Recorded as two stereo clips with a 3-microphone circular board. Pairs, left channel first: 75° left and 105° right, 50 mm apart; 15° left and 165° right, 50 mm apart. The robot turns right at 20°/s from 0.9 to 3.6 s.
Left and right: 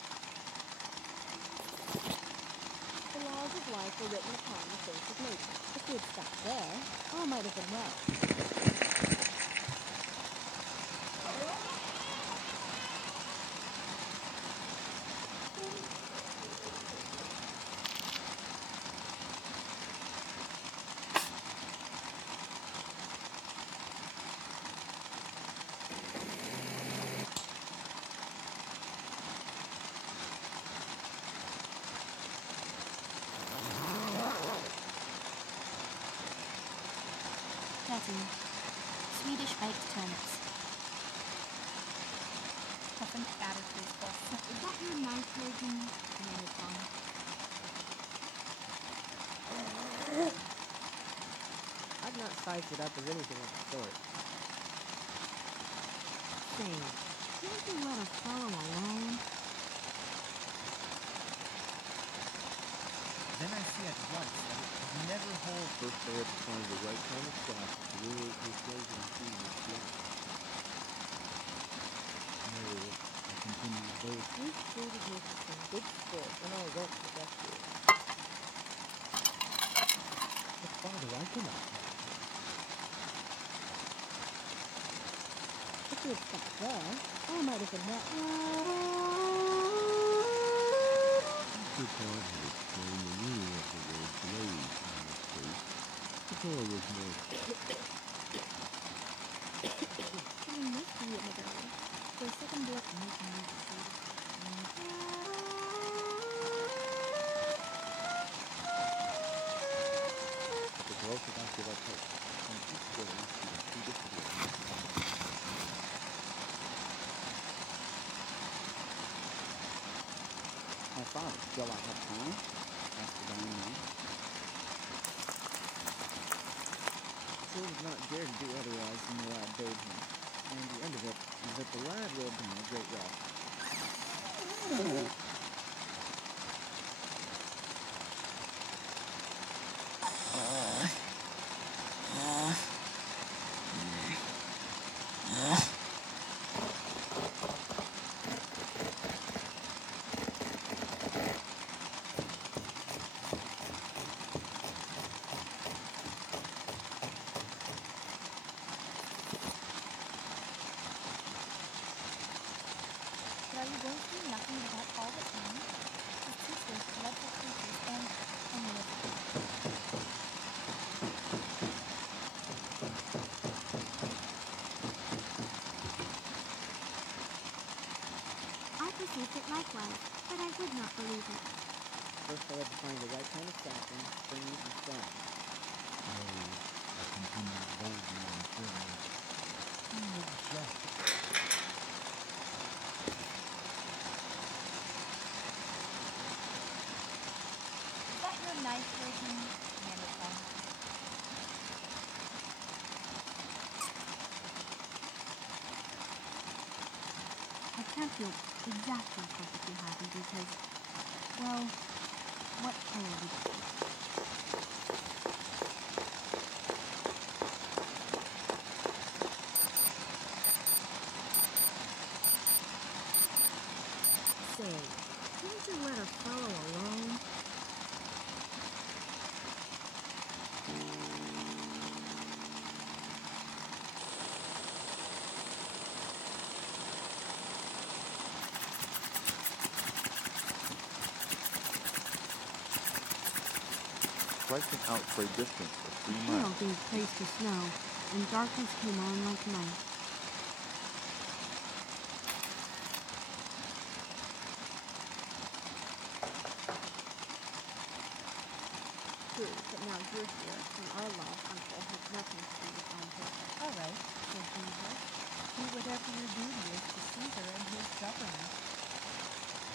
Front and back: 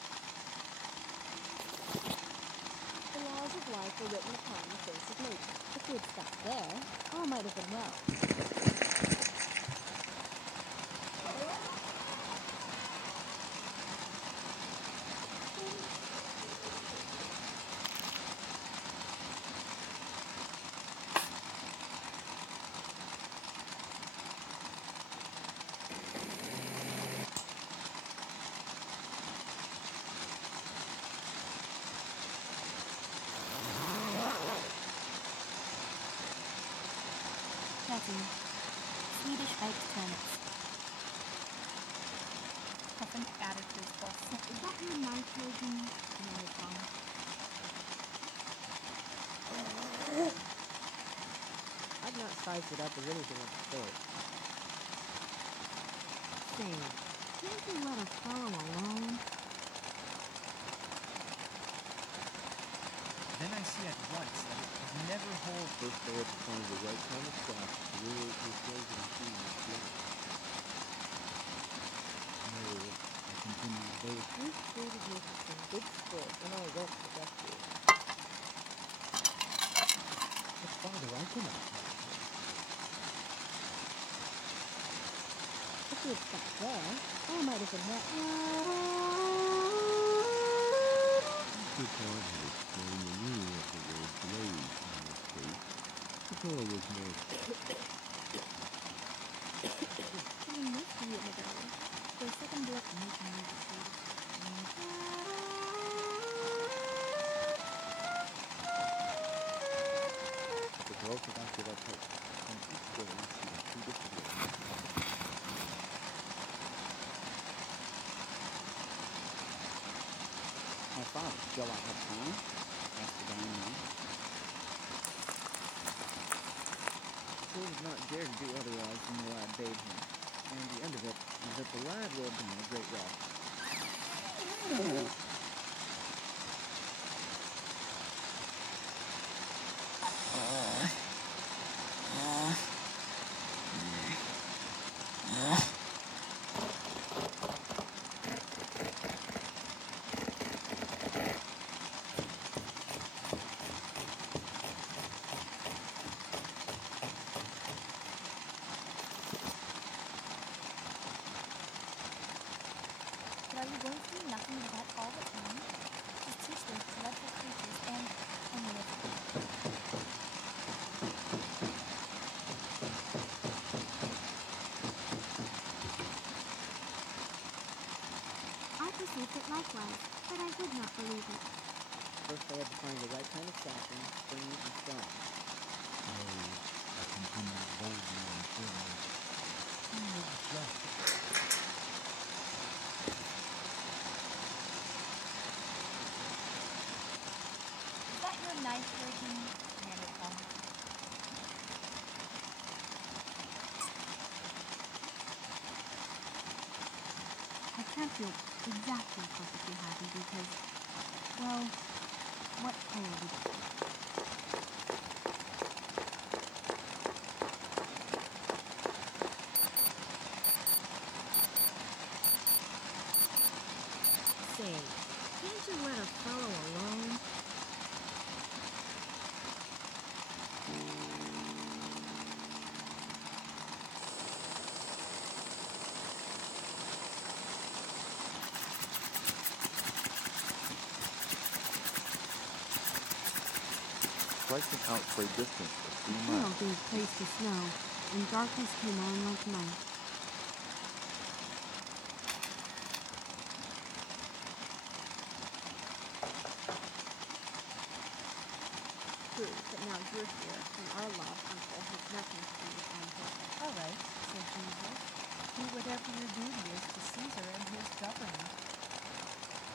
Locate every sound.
1.6 s writing: 60° right; by 2.2 s 45° right
3.1 s a woman speaking: straight behind; by 5.6 s 170° right
5.8 s a woman speaking: 45° right
8.1 s crumpling: 145° right
11.2 s laughter: 5° right
17.7 s crumpling: 155° left
21.2 s a snare drum: 165° left
25.9 s a hair dryer: 140° left
27.4 s a clap: 175° left
33.3 s a zipper: 75° left
37.9 s a woman speaking: 155° left
43.0 s a woman speaking: 135° right
44.5 s a woman speaking: 165° left
49.5 s breathing: 150° right
52.0 s a man speaking: 170° left
56.4 s a woman speaking: 45° right
63.3 s a man speaking: 100° right
65.8 s a man speaking: 165° right
67.9 s a man speaking: 115° right
72.5 s a man speaking: 155° right
74.4 s a woman speaking: 15° left
77.9 s dishes clattering: 125° left
80.6 s a man speaking: 145° left
85.9 s a woman speaking: 130° left
88.1 s a flute: 65° left
91.5 s a man speaking: 5° left
97.3 s a cough: 145° left
100.5 s a woman speaking: 125° right
102.9 s a woman speaking: 60° left
104.8 s a flute: 110° left
110.8 s a man speaking: 40° left
114.2 s scissors: 35° right
121.0 s a man speaking: 70° left
125.0 s frying: 60° left
127.4 s a man speaking: 100° right
133.6 s a cupboard door: 105° right
140.0 s breathing: 40° right
146.5 s tearing paper: 105° left
148.2 s tearing paper: 70° left
152.1 s chopping: 55° left
159.0 s writing: 30° left
163.5 s a woman speaking: 80° right
169.0 s hammering: 135° left
175.8 s a cupboard door: 120° right
178.8 s a woman speaking: 175° right
182.3 s a man speaking: 115° right
186.1 s a man speaking: 70° left
191.0 s a rattle: 170° right
193.1 s writing: 10° left
198.1 s a woman speaking: 65° right
203.8 s a squeak: 10° right
207.7 s a woman speaking: 45° left
213.4 s dripping: 90° right
219.6 s an alarm: 50° right
224.4 s a woman speaking: 90° right
230.7 s a guitar: 35° right
234.0 s a hiss: 155° right
238.4 s scissors: 35° left
244.5 s a man speaking: straight behind
246.1 s a woman speaking: 10° left
252.3 s a camera shutter: 85° left
256.2 s knocking: 5° right
259.4 s a woman speaking: 95° right
263.6 s a woman speaking: 110° left